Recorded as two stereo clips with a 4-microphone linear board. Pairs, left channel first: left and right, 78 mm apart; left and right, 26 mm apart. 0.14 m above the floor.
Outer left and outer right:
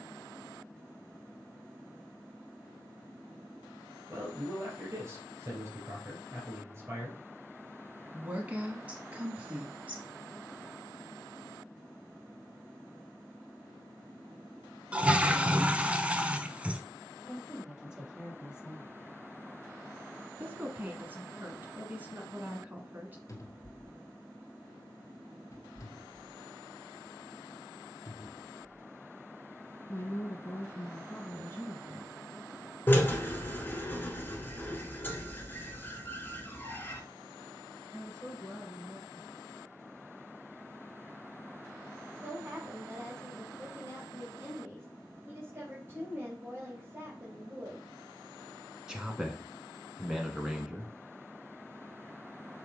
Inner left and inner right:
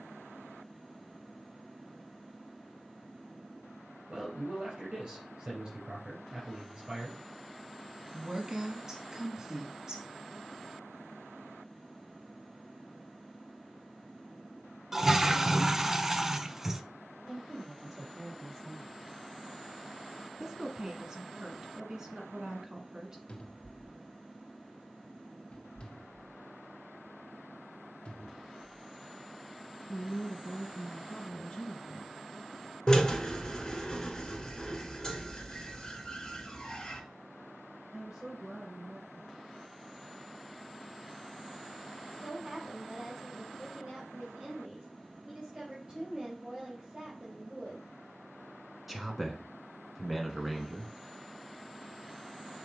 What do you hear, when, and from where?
4.1 s a man speaking: 35° right (ahead or behind), 3 m
8.1 s a woman speaking: 20° right (ahead or behind), 1.2 m
14.9 s a toilet flushing: 15° right (ahead or behind), 0.7 m
17.2 s a woman speaking: 10° right (ahead or behind), 4 m
20.4 s a woman speaking: 25° right (ahead or behind), 1.5 m
23.3 s a cupboard door: 40° left (ahead or behind), 1.4 m
29.9 s a woman speaking: 30° left (ahead or behind), 1.3 m
32.9 s a drill: 25° left (ahead or behind), 1.7 m
37.9 s a woman speaking: 25° right (ahead or behind), 4.5 m
42.0 s a woman speaking: 30° right (ahead or behind), 3.5 m
48.9 s a man speaking: 10° right (ahead or behind), 1.2 m